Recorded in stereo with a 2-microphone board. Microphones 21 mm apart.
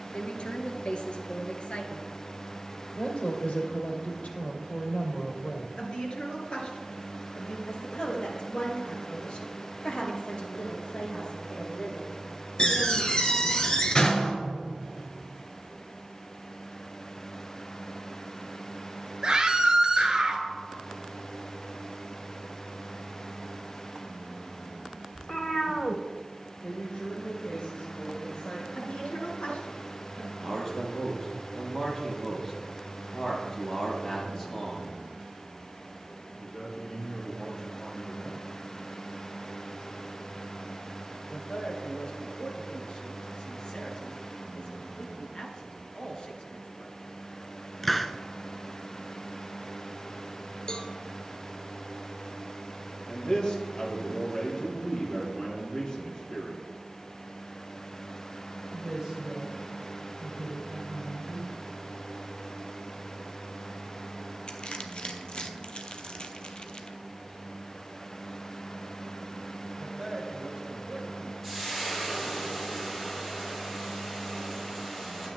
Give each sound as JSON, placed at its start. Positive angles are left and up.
{"t": 0.1, "sound": "a woman speaking", "side_deg": 50, "distance_m": 1.8}
{"t": 3.0, "sound": "a woman speaking", "side_deg": 70, "distance_m": 3.0}
{"t": 5.8, "sound": "a woman speaking", "side_deg": 45, "distance_m": 2.5}
{"t": 7.7, "sound": "a woman speaking", "side_deg": 40, "distance_m": 4.0}
{"t": 12.6, "sound": "a door slam", "side_deg": 35, "distance_m": 1.5}
{"t": 19.2, "sound": "a scream", "side_deg": -35, "distance_m": 1.4}
{"t": 25.1, "sound": "a cat meowing", "side_deg": 40, "distance_m": 1.7}
{"t": 26.6, "sound": "a woman speaking", "side_deg": 35, "distance_m": 4.0}
{"t": 28.8, "sound": "a woman speaking", "side_deg": 75, "distance_m": 4.5}
{"t": 30.4, "sound": "a man speaking", "side_deg": 15, "distance_m": 4.0}
{"t": 36.4, "sound": "a man speaking", "side_deg": 10, "distance_m": 3.0}
{"t": 41.3, "sound": "a man speaking", "side_deg": 45, "distance_m": 2.5}
{"t": 47.8, "sound": "a hiss", "side_deg": 5, "distance_m": 0.5}
{"t": 50.7, "sound": "a cowbell", "side_deg": 35, "distance_m": 1.1}
{"t": 53.1, "sound": "a man speaking", "side_deg": 30, "distance_m": 3.5}
{"t": 58.7, "sound": "a woman speaking", "side_deg": -35, "distance_m": 3.5}
{"t": 64.5, "sound": "crushing", "side_deg": 40, "distance_m": 1.0}
{"t": 69.8, "sound": "a man speaking", "side_deg": -40, "distance_m": 1.9}
{"t": 71.4, "sound": "frying", "side_deg": -5, "distance_m": 4.0}